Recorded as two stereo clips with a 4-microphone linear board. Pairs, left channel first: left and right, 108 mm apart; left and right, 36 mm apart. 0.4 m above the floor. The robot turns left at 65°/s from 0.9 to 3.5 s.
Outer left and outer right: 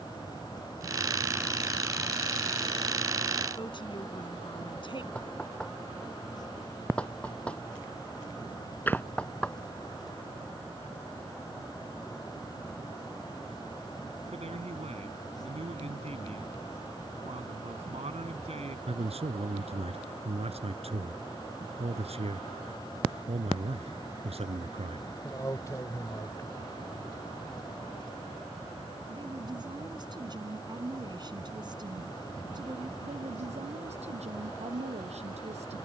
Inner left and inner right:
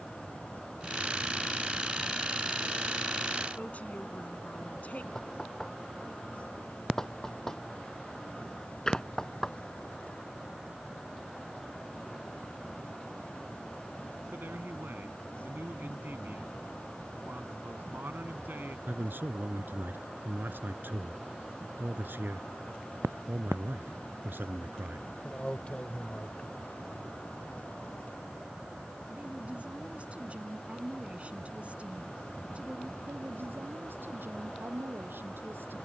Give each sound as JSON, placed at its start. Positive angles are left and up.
{"t": 3.5, "sound": "a woman speaking", "side_deg": 50}
{"t": 5.2, "sound": "knocking", "side_deg": 10}
{"t": 8.9, "sound": "tapping", "side_deg": 20}
{"t": 14.3, "sound": "a man speaking", "side_deg": -75}
{"t": 18.9, "sound": "a man speaking", "side_deg": -70}
{"t": 25.2, "sound": "a man speaking", "side_deg": 30}
{"t": 29.1, "sound": "a woman speaking", "side_deg": -40}
{"t": 33.0, "sound": "a woman speaking", "side_deg": -85}